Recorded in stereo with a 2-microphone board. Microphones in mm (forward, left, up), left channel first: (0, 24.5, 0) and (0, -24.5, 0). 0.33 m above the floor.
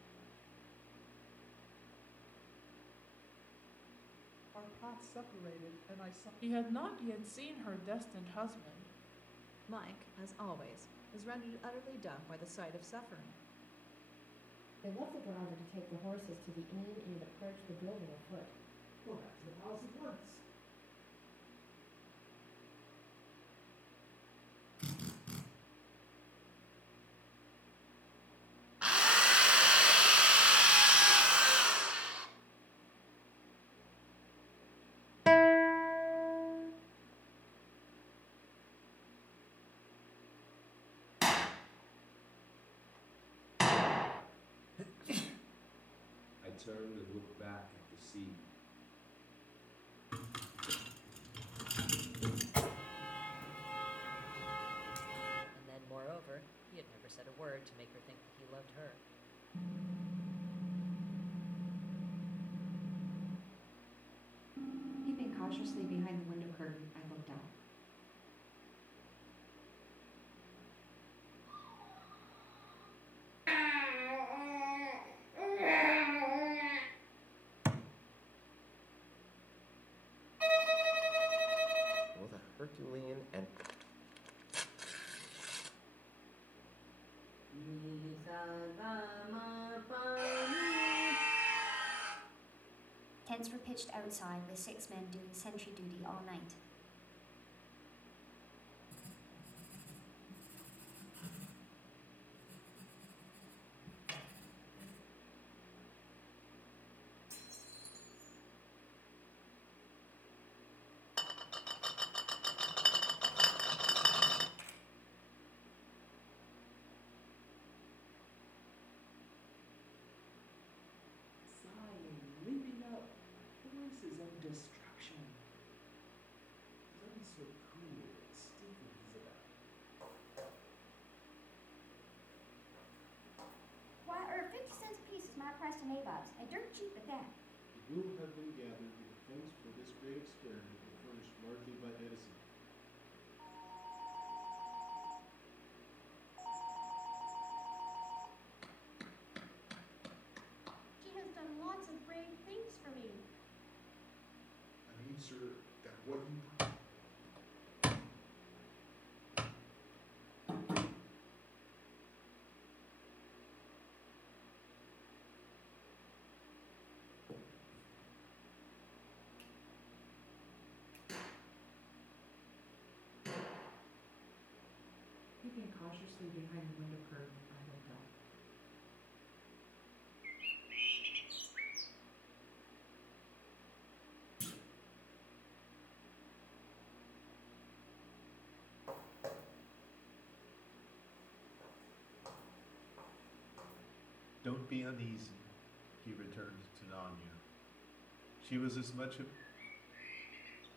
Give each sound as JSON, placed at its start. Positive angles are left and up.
{"t": 4.5, "sound": "a woman speaking", "side_deg": 30, "distance_m": 1.2}
{"t": 6.4, "sound": "a woman speaking", "side_deg": 0, "distance_m": 1.6}
{"t": 9.7, "sound": "a woman speaking", "side_deg": 5, "distance_m": 1.0}
{"t": 14.8, "sound": "a woman speaking", "side_deg": -45, "distance_m": 6.0}
{"t": 19.1, "sound": "a man speaking", "side_deg": -75, "distance_m": 6.5}
{"t": 24.8, "sound": "a drill", "side_deg": 30, "distance_m": 3.0}
{"t": 28.8, "sound": "a drill", "side_deg": -25, "distance_m": 1.7}
{"t": 35.3, "sound": "a guitar", "side_deg": -10, "distance_m": 0.7}
{"t": 41.2, "sound": "a gunshot", "side_deg": -5, "distance_m": 1.2}
{"t": 44.8, "sound": "a sneeze", "side_deg": -25, "distance_m": 0.9}
{"t": 46.4, "sound": "a man speaking", "side_deg": 0, "distance_m": 4.0}
{"t": 50.1, "sound": "a rattle", "side_deg": 15, "distance_m": 1.7}
{"t": 52.5, "sound": "an alarm", "side_deg": 25, "distance_m": 2.5}
{"t": 55.5, "sound": "a man speaking", "side_deg": -30, "distance_m": 0.9}
{"t": 59.5, "sound": "typing on a keyboard", "side_deg": -35, "distance_m": 1.7}
{"t": 65.1, "sound": "a woman speaking", "side_deg": 0, "distance_m": 2.5}
{"t": 71.4, "sound": "laughter", "side_deg": -65, "distance_m": 6.0}
{"t": 73.5, "sound": "a baby crying", "side_deg": -35, "distance_m": 4.0}
{"t": 77.7, "sound": "a thud", "side_deg": -60, "distance_m": 0.9}
{"t": 80.4, "sound": "a violin", "side_deg": -35, "distance_m": 1.9}
{"t": 82.2, "sound": "a man speaking", "side_deg": -20, "distance_m": 1.0}
{"t": 83.6, "sound": "tearing paper", "side_deg": -10, "distance_m": 0.6}
{"t": 87.5, "sound": "singing", "side_deg": -75, "distance_m": 6.5}
{"t": 90.2, "sound": "a scream", "side_deg": -40, "distance_m": 6.0}
{"t": 93.3, "sound": "a woman speaking", "side_deg": 5, "distance_m": 2.0}
{"t": 98.9, "sound": "writing", "side_deg": -40, "distance_m": 1.9}
{"t": 104.1, "sound": "a snare drum", "side_deg": -40, "distance_m": 3.5}
{"t": 107.3, "sound": "dishes clattering", "side_deg": -85, "distance_m": 9.5}
{"t": 111.2, "sound": "a rattle", "side_deg": 20, "distance_m": 0.9}
{"t": 114.6, "sound": "a camera shutter", "side_deg": -75, "distance_m": 3.0}
{"t": 121.5, "sound": "a woman speaking", "side_deg": -15, "distance_m": 5.0}
{"t": 126.9, "sound": "a man speaking", "side_deg": -75, "distance_m": 5.5}
{"t": 130.0, "sound": "footsteps", "side_deg": -80, "distance_m": 5.5}
{"t": 134.1, "sound": "a woman speaking", "side_deg": -50, "distance_m": 2.5}
{"t": 137.7, "sound": "a man speaking", "side_deg": -15, "distance_m": 3.5}
{"t": 143.4, "sound": "a phone ringing", "side_deg": -40, "distance_m": 1.5}
{"t": 148.6, "sound": "a clap", "side_deg": 0, "distance_m": 3.5}
{"t": 151.0, "sound": "a woman speaking", "side_deg": 25, "distance_m": 2.5}
{"t": 154.9, "sound": "a man speaking", "side_deg": -15, "distance_m": 5.0}
{"t": 156.6, "sound": "an alarm clock", "side_deg": -35, "distance_m": 0.7}
{"t": 160.5, "sound": "tapping", "side_deg": -30, "distance_m": 6.0}
{"t": 167.3, "sound": "a finger snap", "side_deg": -60, "distance_m": 3.5}
{"t": 171.1, "sound": "a gunshot", "side_deg": 10, "distance_m": 3.0}
{"t": 175.4, "sound": "a woman speaking", "side_deg": -50, "distance_m": 3.0}
{"t": 180.2, "sound": "a bird", "side_deg": -35, "distance_m": 1.3}
{"t": 184.4, "sound": "a clunk", "side_deg": 10, "distance_m": 3.5}
{"t": 188.9, "sound": "footsteps", "side_deg": -70, "distance_m": 2.0}
{"t": 194.4, "sound": "a man speaking", "side_deg": 10, "distance_m": 1.5}
{"t": 199.3, "sound": "a bird", "side_deg": 45, "distance_m": 1.8}